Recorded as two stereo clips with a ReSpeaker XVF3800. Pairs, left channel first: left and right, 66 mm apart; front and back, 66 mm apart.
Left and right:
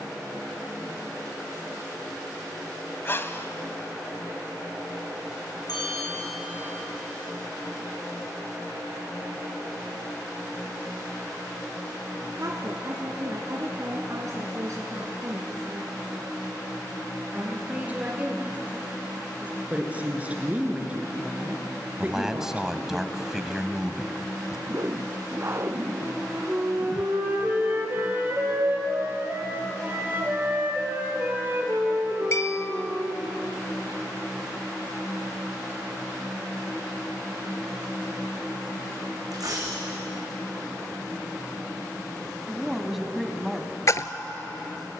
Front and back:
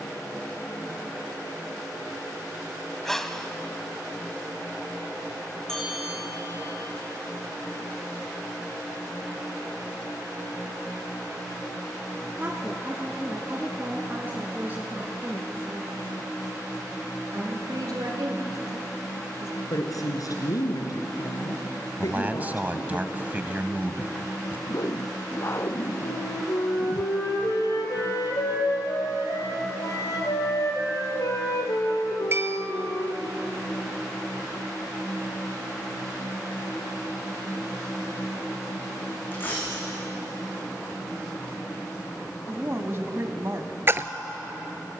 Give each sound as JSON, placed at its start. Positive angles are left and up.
{"t": 3.0, "sound": "breathing", "azimuth_deg": 80, "distance_m": 1.1}
{"t": 5.7, "sound": "a bell", "azimuth_deg": 80, "distance_m": 3.5}
{"t": 12.4, "sound": "a woman speaking", "azimuth_deg": -120, "distance_m": 2.0}
{"t": 17.3, "sound": "a woman speaking", "azimuth_deg": -160, "distance_m": 4.0}
{"t": 19.7, "sound": "a woman speaking", "azimuth_deg": -20, "distance_m": 3.0}
{"t": 22.0, "sound": "a man speaking", "azimuth_deg": -165, "distance_m": 1.3}
{"t": 24.7, "sound": "a whoosh", "azimuth_deg": -45, "distance_m": 0.8}
{"t": 26.0, "sound": "a flute", "azimuth_deg": -25, "distance_m": 4.0}
{"t": 32.3, "sound": "a bell", "azimuth_deg": 130, "distance_m": 0.7}
{"t": 39.3, "sound": "a dropped coin", "azimuth_deg": -60, "distance_m": 6.0}
{"t": 42.5, "sound": "a woman speaking", "azimuth_deg": 180, "distance_m": 1.4}
{"t": 43.9, "sound": "a splash", "azimuth_deg": 130, "distance_m": 0.8}